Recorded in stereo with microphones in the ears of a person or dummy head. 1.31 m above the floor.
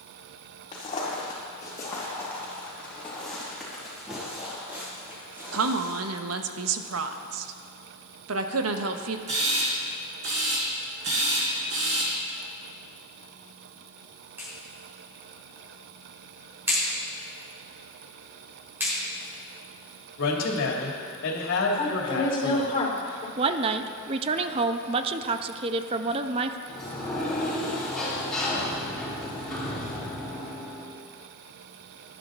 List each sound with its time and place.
0.7 s footsteps: 30° left (ahead or behind), 4 m; by 6.1 s 20° right (ahead or behind), 5 m
5.5 s a woman speaking: 80° right, 1.0 m
9.3 s a camera shutter: 35° right (ahead or behind), 2 m
14.4 s a clap: 15° right (ahead or behind), 4 m
20.2 s a woman speaking: 80° left, 2.5 m
21.8 s a woman speaking: 25° left (ahead or behind), 4 m
23.4 s a woman speaking: 30° right (ahead or behind), 0.6 m
26.7 s a sliding door: 5° left (ahead or behind), 5.5 m